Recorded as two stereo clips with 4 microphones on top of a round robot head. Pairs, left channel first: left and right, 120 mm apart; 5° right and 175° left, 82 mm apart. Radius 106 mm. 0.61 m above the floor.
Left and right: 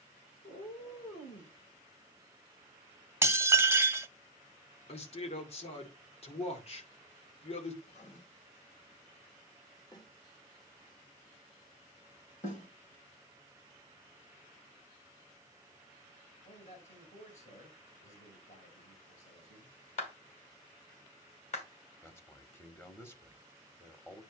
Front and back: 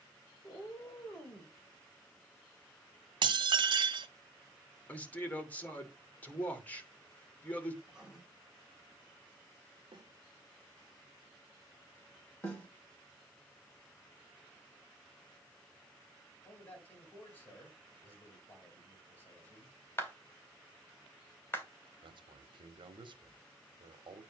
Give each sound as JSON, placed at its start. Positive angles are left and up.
{"t": 0.4, "sound": "a cat meowing", "azimuth_deg": 60, "distance_m": 3.5}
{"t": 3.2, "sound": "dishes clattering", "azimuth_deg": -160, "distance_m": 0.9}
{"t": 4.9, "sound": "a man speaking", "azimuth_deg": 65, "distance_m": 2.5}
{"t": 7.8, "sound": "writing", "azimuth_deg": 90, "distance_m": 3.5}
{"t": 9.9, "sound": "a snare drum", "azimuth_deg": 145, "distance_m": 1.9}
{"t": 12.4, "sound": "a snare drum", "azimuth_deg": 60, "distance_m": 7.5}
{"t": 16.4, "sound": "a man speaking", "azimuth_deg": 60, "distance_m": 4.5}
{"t": 20.0, "sound": "a clap", "azimuth_deg": 55, "distance_m": 2.5}
{"t": 22.0, "sound": "a man speaking", "azimuth_deg": 160, "distance_m": 1.9}